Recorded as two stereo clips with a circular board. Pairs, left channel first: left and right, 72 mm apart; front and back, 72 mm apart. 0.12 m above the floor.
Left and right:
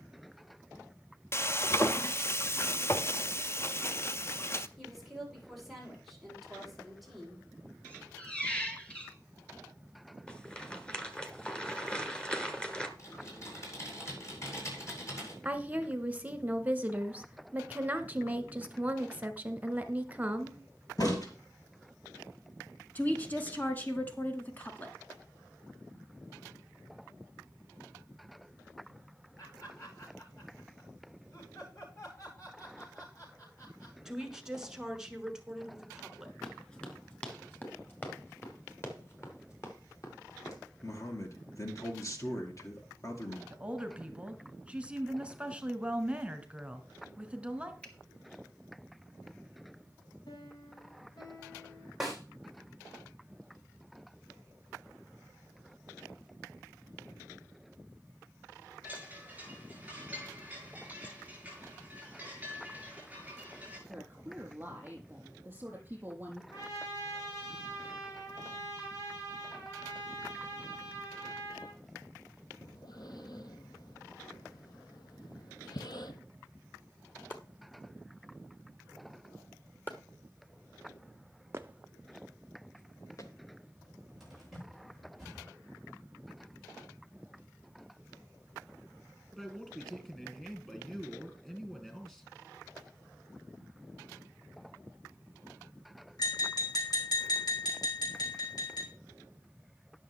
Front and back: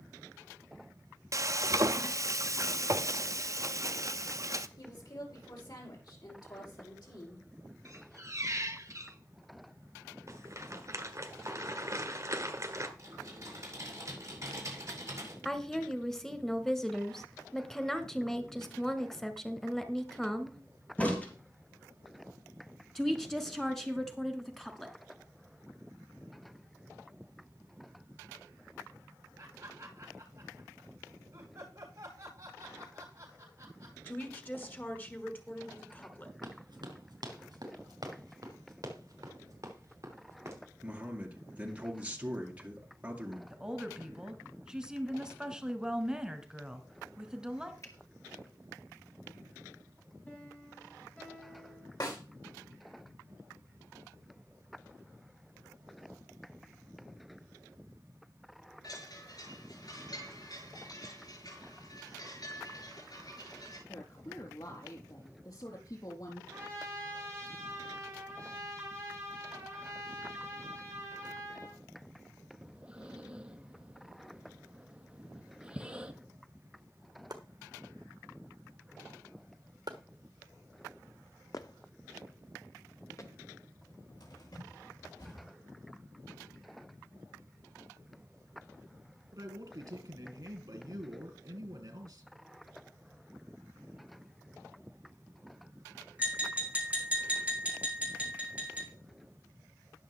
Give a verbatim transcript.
He was killed before Sandwich in twelve seventeen. I hear you receive no visitors, but cannot you make just one exception and let me come? To each discharge he retorted with a couplet. To each discharge he retorted with a couplet. Muhammad then told the story to other men. To older people, she seemed an especially well-mannered girl, with a delight. They're a queer lot, the, the sort of people one... But I won't be taken in hand by you or anyone else.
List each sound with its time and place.
1.3 s frying: 140° left, 0.5 m
4.8 s a woman speaking: straight ahead, 5.5 m
7.8 s a squeak: 160° left, 1.6 m
10.3 s a rattle: 160° left, 1.3 m
13.0 s typing on a keyboard: 135° left, 6 m
15.4 s a woman speaking: 70° right, 1.1 m
21.0 s a crack: 70° left, 3.5 m
22.9 s a woman speaking: 80° left, 1.4 m
29.4 s laughter: 135° left, 9.5 m
34.0 s a woman speaking: 15° right, 1.4 m
36.4 s running footsteps: 165° left, 3.5 m; by 40.6 s 130° left, 4 m
40.8 s a man speaking: 115° left, 2 m
43.5 s a woman speaking: 125° right, 1.2 m
47.8 s a finger snap: 20° left, 1.9 m
50.3 s a piano: 70° left, 4 m
52.0 s a snare drum: 5° right, 5 m
58.8 s a chime: 20° right, 9.5 m
63.9 s a woman speaking: 25° right, 5 m
66.5 s a trumpet: 130° left, 5.5 m
72.6 s breathing: 105° left, 1.0 m
77.3 s chopping: 155° left, 1.3 m
81.5 s footsteps: 35° right, 0.5 m; by 83.3 s 45° left, 1.2 m
83.8 s a cupboard door: straight ahead, 8 m
89.3 s a man speaking: 170° left, 2.5 m
96.2 s tapping: 110° left, 3.5 m